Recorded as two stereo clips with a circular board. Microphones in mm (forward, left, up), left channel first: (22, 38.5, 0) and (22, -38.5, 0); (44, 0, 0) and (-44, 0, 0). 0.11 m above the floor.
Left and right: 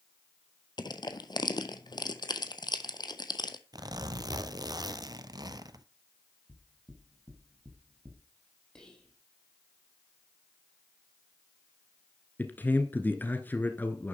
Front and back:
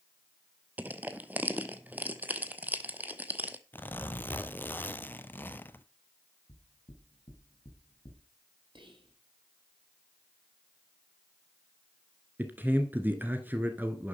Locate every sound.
0.8 s crushing: 110° left, 0.8 m
3.7 s a zipper: 65° right, 0.6 m
6.5 s knocking: 25° right, 4 m
8.8 s whispering: 170° left, 4 m
12.4 s a man speaking: 130° left, 1.2 m